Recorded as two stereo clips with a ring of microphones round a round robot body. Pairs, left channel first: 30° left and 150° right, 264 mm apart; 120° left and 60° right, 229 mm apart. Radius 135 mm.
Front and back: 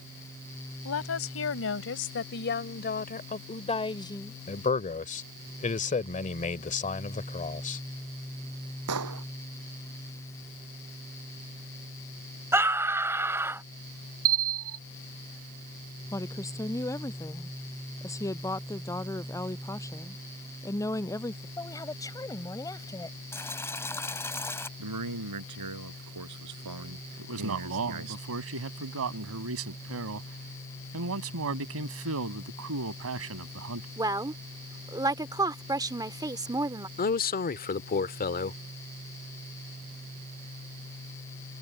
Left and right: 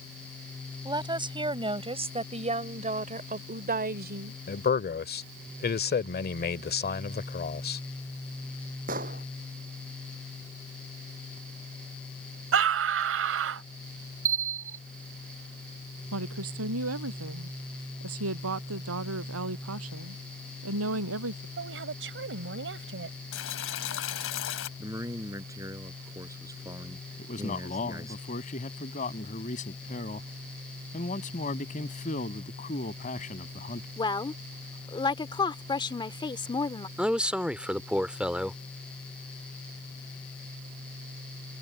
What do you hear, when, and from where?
0.8 s a woman speaking: 10° left; by 4.4 s 45° right
4.5 s a man speaking: 85° left
8.9 s an explosion: 120° right
12.5 s a scream: 70° right
14.2 s a bell: 120° right
16.1 s a woman speaking: 50° right
21.6 s a woman speaking: 45° right
23.3 s boiling: 110° left
24.8 s a man speaking: 140° right
27.2 s a man speaking: straight behind
34.0 s a woman speaking: 155° left
37.0 s a man speaking: 20° left